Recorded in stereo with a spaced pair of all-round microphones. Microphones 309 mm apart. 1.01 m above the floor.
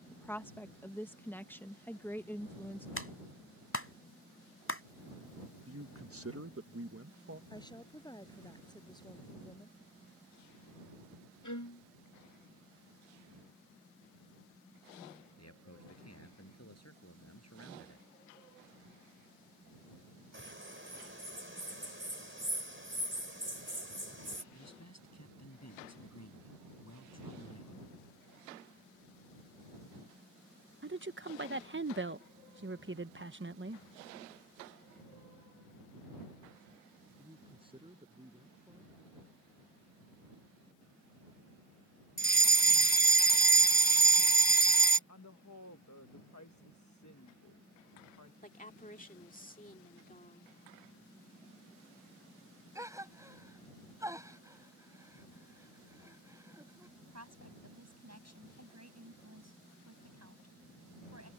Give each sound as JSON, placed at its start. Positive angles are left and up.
{"t": 0.1, "sound": "a woman speaking", "side_deg": 5}
{"t": 3.0, "sound": "a clap", "side_deg": 45}
{"t": 5.7, "sound": "a man speaking", "side_deg": -50}
{"t": 7.5, "sound": "a woman speaking", "side_deg": 15}
{"t": 11.4, "sound": "a violin", "side_deg": 80}
{"t": 15.4, "sound": "a man speaking", "side_deg": 55}
{"t": 20.3, "sound": "a bird", "side_deg": -40}
{"t": 24.5, "sound": "a man speaking", "side_deg": 60}
{"t": 30.8, "sound": "a woman speaking", "side_deg": -40}
{"t": 37.2, "sound": "a man speaking", "side_deg": -15}
{"t": 42.2, "sound": "a fire alarm", "side_deg": 30}
{"t": 45.1, "sound": "a woman speaking", "side_deg": 70}
{"t": 48.4, "sound": "a woman speaking", "side_deg": 25}
{"t": 52.8, "sound": "a gasp", "side_deg": -10}
{"t": 57.0, "sound": "a woman speaking", "side_deg": -60}